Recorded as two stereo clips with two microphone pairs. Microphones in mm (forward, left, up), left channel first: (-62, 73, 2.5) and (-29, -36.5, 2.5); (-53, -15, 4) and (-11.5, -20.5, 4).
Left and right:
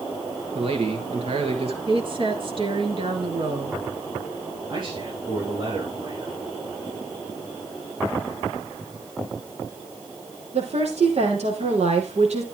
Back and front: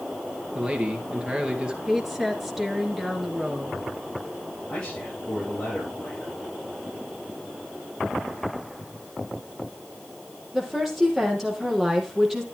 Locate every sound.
0.6 s a man speaking: 70° right, 3 m
1.9 s a woman speaking: 90° right, 2 m
4.7 s a man speaking: 125° right, 9.5 m
10.5 s a woman speaking: 90° right, 4 m